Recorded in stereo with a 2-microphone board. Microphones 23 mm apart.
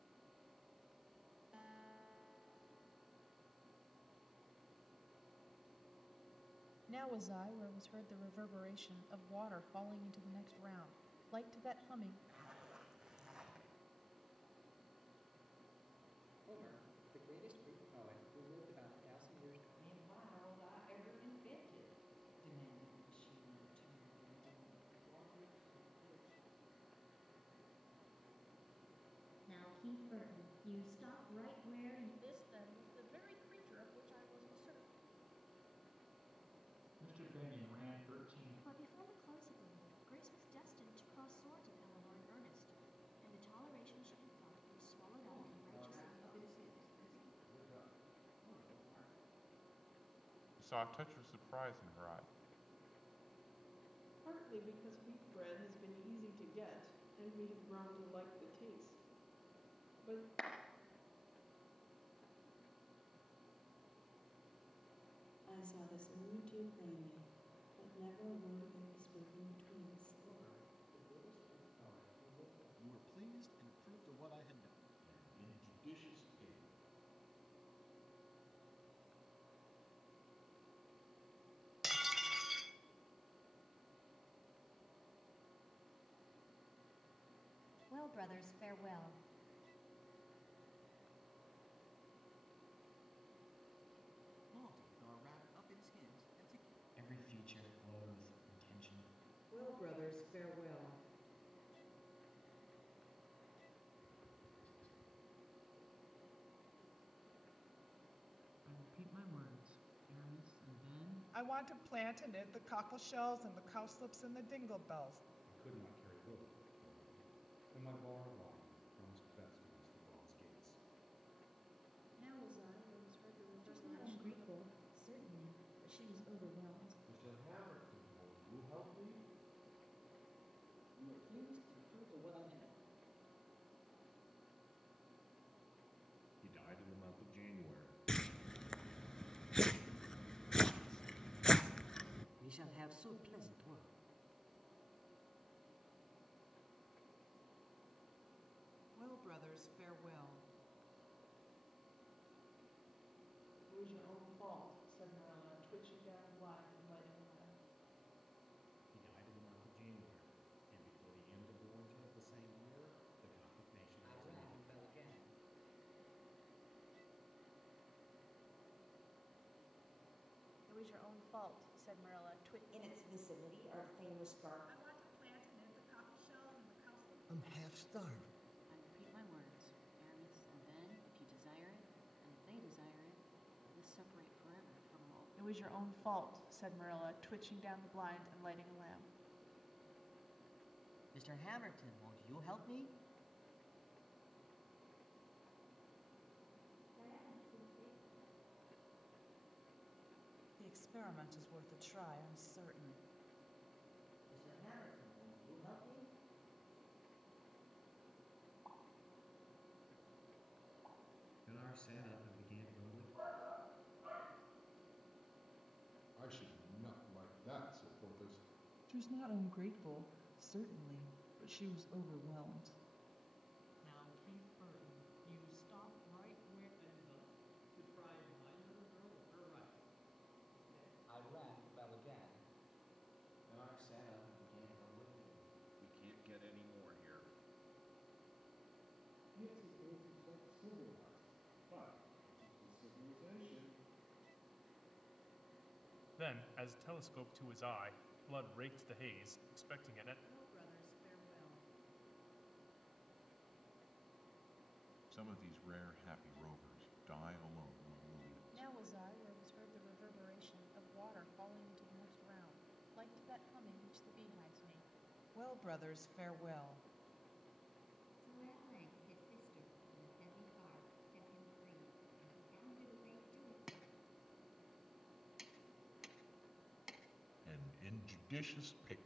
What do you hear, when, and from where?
1.5 s a guitar: 50° right (ahead or behind), 5 m
6.9 s a woman speaking: 15° right (ahead or behind), 1.1 m
12.3 s a zipper: 35° right (ahead or behind), 3.5 m
16.5 s a man speaking: 70° right (ahead or behind), 5 m
19.8 s a woman speaking: 65° left (ahead or behind), 8 m
25.1 s a man speaking: 40° right (ahead or behind), 6 m
29.5 s a woman speaking: 30° left (ahead or behind), 4 m
32.2 s a woman speaking: 45° right (ahead or behind), 1.6 m
37.0 s a man speaking: 80° right, 8.5 m
38.6 s a woman speaking: 55° left (ahead or behind), 3 m
45.2 s a man speaking: 15° left (ahead or behind), 6.5 m
50.6 s a man speaking: 5° left (ahead or behind), 1.1 m
54.2 s a woman speaking: 25° left (ahead or behind), 5.5 m
60.4 s a clap: 40° left (ahead or behind), 3.5 m
65.5 s a woman speaking: 75° left (ahead or behind), 6.5 m
70.2 s a man speaking: 80° left, 9.5 m
72.8 s a man speaking: 10° left (ahead or behind), 1.4 m
75.0 s a man speaking: 10° left (ahead or behind), 6.5 m
81.8 s dishes clattering: 15° right (ahead or behind), 0.7 m
87.9 s a woman speaking: 50° left (ahead or behind), 1.3 m
94.5 s a man speaking: 20° right (ahead or behind), 2 m
97.0 s a man speaking: 60° left (ahead or behind), 5.5 m
99.5 s a woman speaking: 55° left (ahead or behind), 3 m
104.0 s tapping: 80° left, 2 m
108.7 s a woman speaking: 65° right (ahead or behind), 3.5 m
111.3 s a woman speaking: 5° right (ahead or behind), 1.0 m
115.5 s a man speaking: 20° left (ahead or behind), 5.5 m
122.2 s a woman speaking: 65° right (ahead or behind), 4.5 m
123.7 s a woman speaking: 45° right (ahead or behind), 5 m
127.1 s a man speaking: 20° right (ahead or behind), 6 m
131.0 s a man speaking: 65° right (ahead or behind), 6.5 m
136.4 s a man speaking: 75° left (ahead or behind), 3.5 m
138.1 s a whoosh: 30° left (ahead or behind), 0.7 m
142.4 s a man speaking: 55° right (ahead or behind), 2.5 m
149.0 s a woman speaking: 30° right (ahead or behind), 2 m
153.7 s a woman speaking: 65° left (ahead or behind), 7 m
158.9 s a man speaking: 5° right (ahead or behind), 4 m
164.0 s a man speaking: 65° left (ahead or behind), 6 m
170.7 s a woman speaking: 5° left (ahead or behind), 1.1 m
172.7 s a woman speaking: 40° right (ahead or behind), 7.5 m
174.7 s a woman speaking: 70° right (ahead or behind), 3.5 m
177.3 s a man speaking: 5° right (ahead or behind), 0.9 m
178.7 s a woman speaking: 50° right (ahead or behind), 1.8 m
185.4 s a woman speaking: 5° left (ahead or behind), 1.5 m
191.1 s a man speaking: 50° left (ahead or behind), 1.6 m
197.0 s a woman speaking: 15° right (ahead or behind), 8.5 m
200.6 s a woman speaking: 5° left (ahead or behind), 1.6 m
204.3 s a man speaking: 25° left (ahead or behind), 7 m
208.7 s a pop: 70° left (ahead or behind), 4.5 m
211.5 s a man speaking: 55° left (ahead or behind), 5.5 m
213.1 s a shout: 40° right (ahead or behind), 8.5 m
216.2 s a man speaking: 30° left (ahead or behind), 6.5 m
218.9 s a woman speaking: 20° right (ahead or behind), 1.3 m
223.8 s a woman speaking: 30° left (ahead or behind), 2.5 m
226.8 s a woman speaking: 15° left (ahead or behind), 3 m
231.1 s a man speaking: 70° left (ahead or behind), 7.5 m
233.5 s a man speaking: 75° left (ahead or behind), 8.5 m
235.8 s a man speaking: 65° right (ahead or behind), 3 m
239.3 s a man speaking: 65° right (ahead or behind), 5.5 m
246.2 s a man speaking: 10° right (ahead or behind), 1.0 m
250.2 s a woman speaking: 60° left (ahead or behind), 3.5 m
255.1 s a man speaking: 15° right (ahead or behind), 1.2 m
258.5 s a woman speaking: 40° right (ahead or behind), 1.2 m
265.4 s a woman speaking: 20° left (ahead or behind), 1.2 m
268.2 s a woman speaking: 60° left (ahead or behind), 5.5 m
273.7 s chopping: 20° right (ahead or behind), 1.7 m
277.4 s a man speaking: 5° left (ahead or behind), 1.0 m